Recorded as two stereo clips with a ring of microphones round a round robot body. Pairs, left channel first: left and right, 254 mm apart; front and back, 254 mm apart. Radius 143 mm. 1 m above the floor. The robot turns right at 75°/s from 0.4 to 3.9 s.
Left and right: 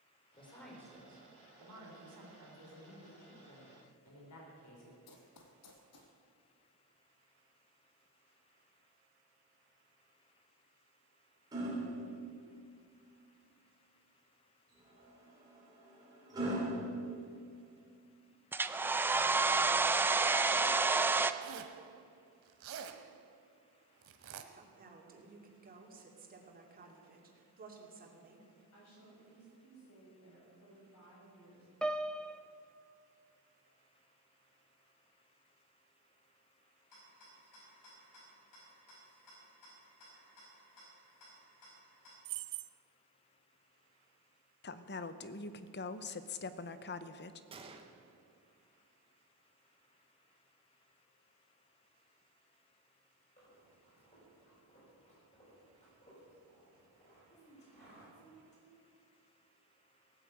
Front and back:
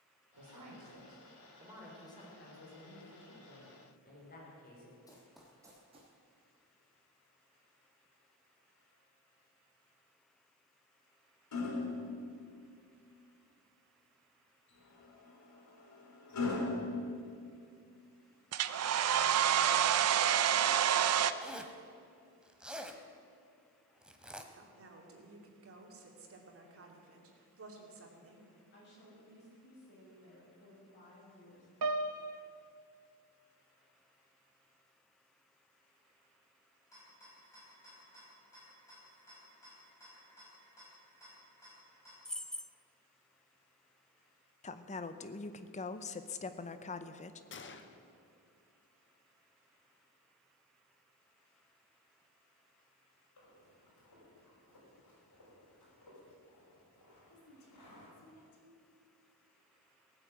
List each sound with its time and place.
0.3 s a woman speaking: 160° left, 4 m; by 5.0 s 60° left, 4 m
5.1 s running footsteps: 75° left, 1.7 m; by 6.1 s 115° left, 2.5 m
11.5 s hammering: 15° right, 3.5 m
18.5 s a hair dryer: 170° right, 0.7 m
21.4 s a zipper: 95° right, 1.1 m
24.5 s a woman speaking: 145° right, 3 m
28.7 s a woman speaking: 55° left, 7.5 m
31.8 s a piano: 175° left, 0.8 m
36.9 s a rattle: 80° left, 5.5 m
42.2 s keys jangling: 90° right, 0.6 m
44.6 s a woman speaking: 55° left, 0.7 m
47.5 s a gunshot: 25° right, 1.2 m
53.4 s breathing: 20° left, 6.5 m
57.3 s a woman speaking: 25° left, 3.5 m